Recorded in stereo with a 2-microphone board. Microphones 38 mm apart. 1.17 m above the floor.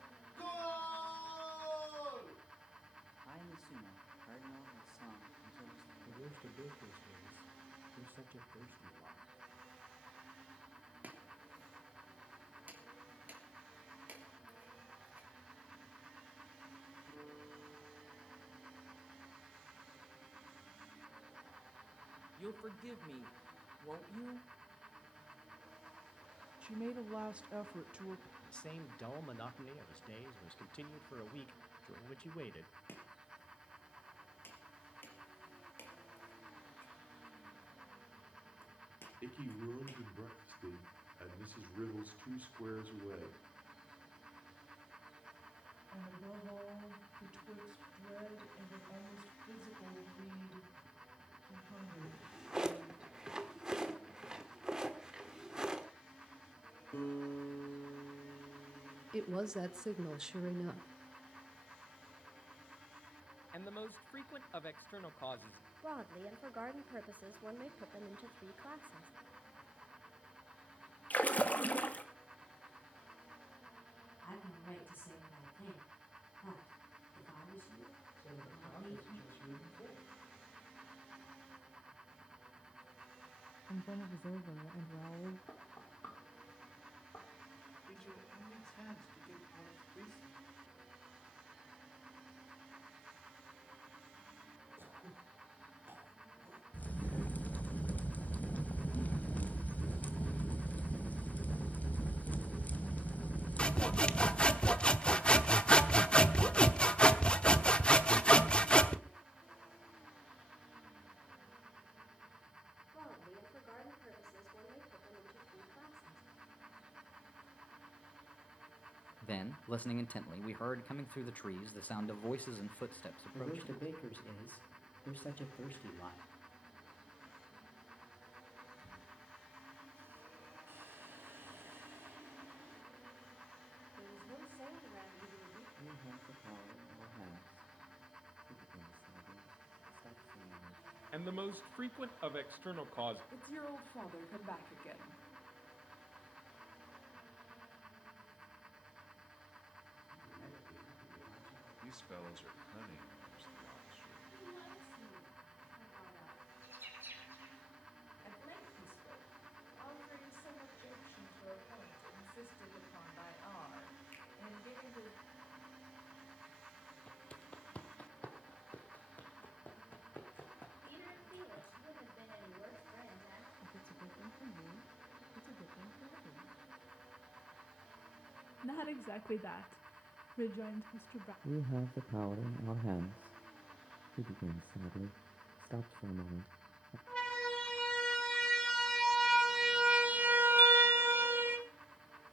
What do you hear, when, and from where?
0.3 s a shout: 60° left (ahead or behind), 9.5 m; by 2.4 s 65° left (ahead or behind), 8 m
3.2 s a man speaking: 15° right (ahead or behind), 2 m
6.0 s a man speaking: 60° right (ahead or behind), 2.0 m
11.0 s chopping: 50° right (ahead or behind), 3 m
17.1 s a guitar: 90° left, 7.5 m
22.4 s a woman speaking: 10° right (ahead or behind), 2.0 m
26.6 s a woman speaking: 35° right (ahead or behind), 0.7 m
28.4 s a man speaking: 30° left (ahead or behind), 0.9 m
32.9 s chopping: 75° left (ahead or behind), 4 m
39.2 s a man speaking: 40° right (ahead or behind), 2.5 m
45.9 s a woman speaking: 20° right (ahead or behind), 5 m
52.0 s a drawer: 20° right (ahead or behind), 1.5 m
56.9 s a guitar: 75° left (ahead or behind), 4.5 m
59.1 s a woman speaking: 15° right (ahead or behind), 1.1 m
63.5 s a man speaking: 50° left (ahead or behind), 0.6 m
65.8 s a woman speaking: 40° right (ahead or behind), 1.0 m
71.1 s a splash: 50° left (ahead or behind), 1.4 m
74.2 s a woman speaking: 60° left (ahead or behind), 9.5 m
78.2 s a man speaking: 75° left (ahead or behind), 6.5 m
83.7 s a woman speaking: 50° left (ahead or behind), 0.7 m
85.5 s knocking: 75° left (ahead or behind), 3.5 m
87.9 s a man speaking: 20° left (ahead or behind), 4 m
94.8 s throat clearing: 80° right, 3.5 m
96.7 s a crack: 45° left (ahead or behind), 1.6 m
103.6 s sawing: 30° left (ahead or behind), 0.9 m
112.9 s a woman speaking: 15° left (ahead or behind), 3.5 m
119.2 s a man speaking: 45° left (ahead or behind), 0.8 m
123.3 s a man speaking: 45° left (ahead or behind), 2 m
128.8 s a squeak: 80° right, 5 m
134.0 s a woman speaking: 65° right (ahead or behind), 5.5 m
135.8 s a man speaking: 50° right (ahead or behind), 2 m
141.1 s a man speaking: 55° right (ahead or behind), 1.2 m
143.3 s a woman speaking: 40° left (ahead or behind), 2.5 m
150.1 s a man speaking: 90° left, 7.5 m
151.8 s a man speaking: 10° right (ahead or behind), 2 m
154.3 s a woman speaking: 70° left (ahead or behind), 9 m
156.6 s a bird: 75° right (ahead or behind), 4.5 m
158.2 s a woman speaking: 85° left, 5.5 m
164.1 s a finger snap: 65° left (ahead or behind), 4.5 m
167.1 s footsteps: 30° left (ahead or behind), 1.6 m; by 171.8 s 60° left (ahead or behind), 4.5 m
170.8 s a woman speaking: 80° right, 4 m
173.6 s a woman speaking: 35° left (ahead or behind), 2.0 m
178.6 s a woman speaking: 80° left, 0.8 m
181.4 s a man speaking: 50° right (ahead or behind), 0.6 m
187.1 s a siren: 20° left (ahead or behind), 5 m; by 191.6 s 65° right (ahead or behind), 2 m
190.6 s a chime: 60° left (ahead or behind), 1.6 m